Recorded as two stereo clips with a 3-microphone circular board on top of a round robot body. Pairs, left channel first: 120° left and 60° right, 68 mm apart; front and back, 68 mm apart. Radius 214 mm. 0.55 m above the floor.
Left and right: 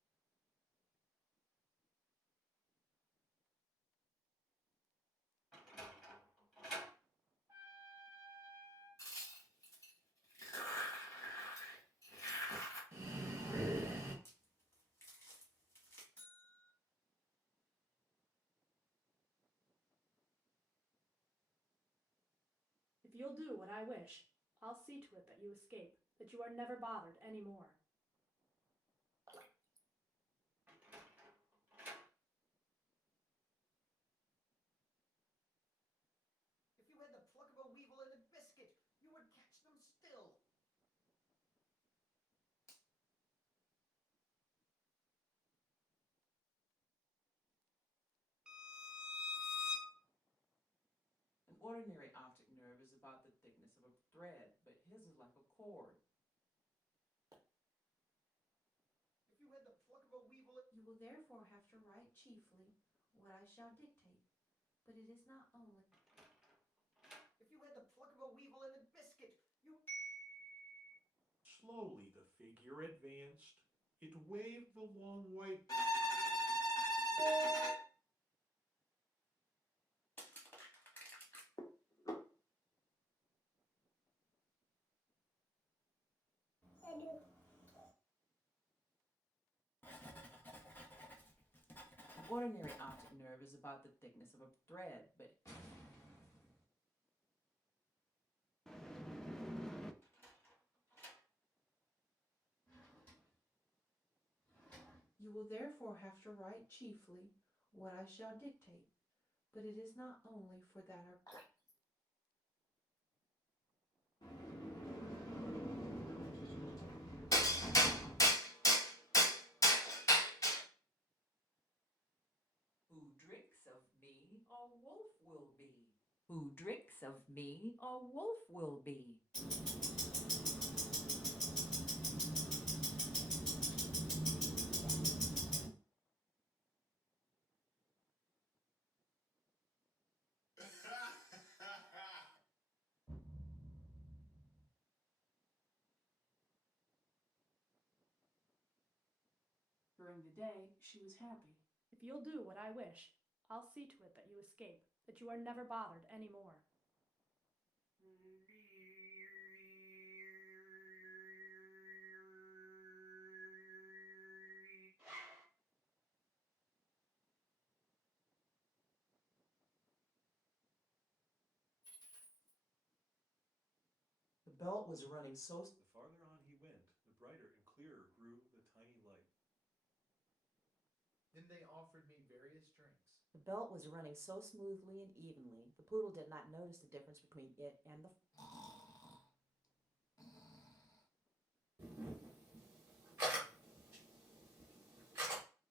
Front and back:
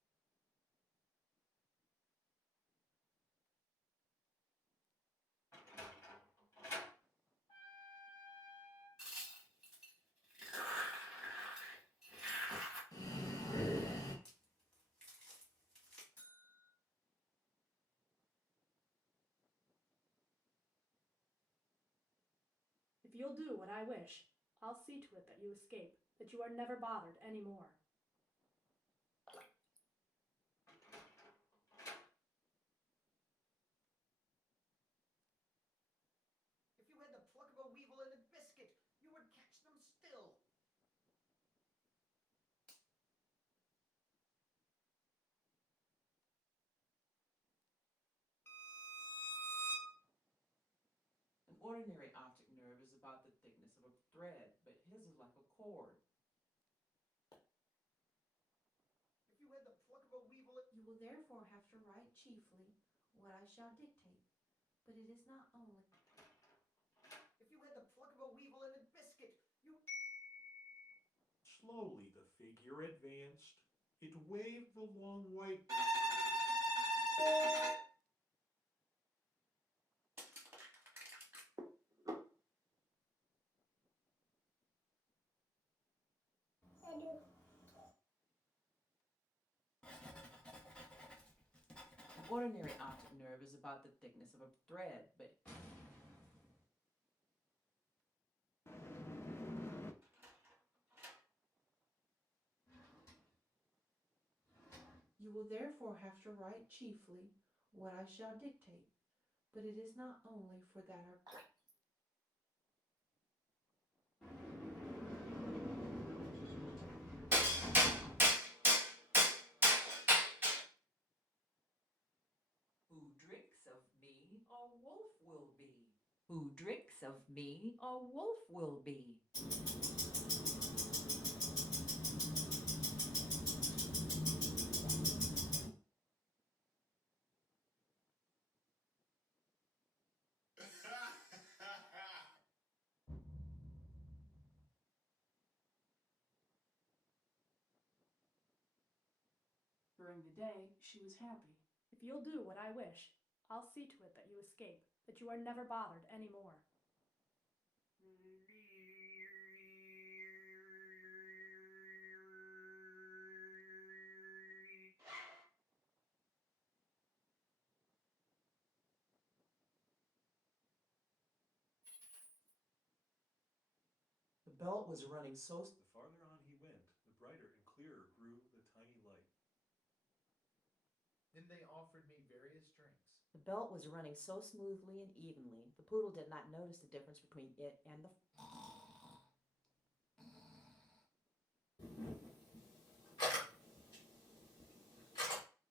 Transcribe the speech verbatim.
If you'll do what I wish, I'll see to it that you escape, that you are never bothered any more. If you had the pluck of a weevil in a biscuit, you would catch them still. Ordinary optic nerve is about the thickness of a thread, but his is like a cord. If you had the pluck of a weevil... You will therefore have to write chiefly what I shall dictate, but it is not only... If you had the pluck of a weevil in a biscuit, you... Slowly the figure advanced. It waved the long white... I do. An ordinary optic nerve is about the thickness of a thread, but... You will therefore have to write chiefly what I shall dictate, but it is not only for that our... Who drinks of me, a wolf will be. Who drinks of me, a wolf will be. During the day, she was happy. If you'll do what I wish, I'll see to it that you escape, that you are never bothered any more. The belt was running so... The farther on he went, the brighter and clearer grew the tiny light. Then they offered me various drinks. The belt was running so smoothly and evenly, the poodle did not notice the difference between it and the...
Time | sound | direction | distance
5.5 | a sliding door | 35° left | 1.7 m
7.5 | a trumpet | 10° right | 0.7 m
9.0 | a crack | 100° left | 1.5 m
12.9 | breathing | 15° right | 1.0 m
14.2 | a crack | 75° left | 1.6 m
16.2 | a buzzer | 55° left | 1.9 m
23.0 | a woman speaking | 125° right | 0.7 m
29.3 | dripping | 80° right | 0.8 m
30.7 | a sliding door | straight ahead | 1.2 m
36.8 | a man speaking | 100° left | 1.3 m
42.7 | a finger snap | 75° left | 1.4 m
48.5 | a violin | 5° left | 0.7 m
51.5 | a woman speaking | 65° left | 1.3 m
57.3 | a pop | 20° right | 0.6 m
59.3 | a man speaking | 30° left | 1.7 m
60.7 | a woman speaking | 60° left | 1.4 m
65.9 | a sliding door | 25° left | 0.8 m
67.4 | a man speaking | 40° left | 1.6 m
69.9 | a chime | 55° left | 1.5 m
71.5 | a man speaking | straight ahead | 1.0 m
75.7 | a violin | 145° left | 0.9 m
77.2 | a piano | 120° right | 0.7 m
80.2 | crushing | 155° left | 1.4 m
81.6 | dishes clattering | 150° left | 0.6 m
86.6 | a child speaking | 60° left | 1.7 m
89.8 | writing | 70° left | 0.8 m
92.2 | a woman speaking | 75° left | 0.9 m
95.5 | an explosion | 70° left | 1.3 m
98.7 | a sliding door | 35° left | 0.5 m
100.0 | a sliding door | 150° left | 1.4 m
102.7 | a drawer | 50° left | 1.3 m
105.2 | a woman speaking | 140° left | 1.1 m
111.3 | dripping | 155° left | 0.8 m
114.2 | a sliding door | 85° left | 0.6 m
117.3 | hammering | 130° left | 0.9 m
122.9 | a woman speaking | 60° left | 1.5 m
126.3 | a woman speaking | 70° left | 0.7 m
129.3 | ticking | 40° left | 1.2 m
140.6 | laughter | 115° left | 1.5 m
143.1 | a thud | 30° left | 1.2 m
150.0 | a woman speaking | 60° left | 1.9 m
151.9 | a woman speaking | 10° right | 0.7 m
158.0 | singing | 30° right | 0.8 m
165.0 | a zipper | 135° right | 0.7 m
171.8 | a dropped coin | 130° left | 0.9 m
174.5 | a woman speaking | 145° left | 0.9 m
175.8 | a man speaking | 20° right | 1.1 m
181.3 | a man speaking | 35° right | 1.0 m
183.3 | a woman speaking | 60° right | 0.8 m
188.3 | snoring | 80° left | 0.6 m
191.8 | a camera shutter | 5° right | 0.6 m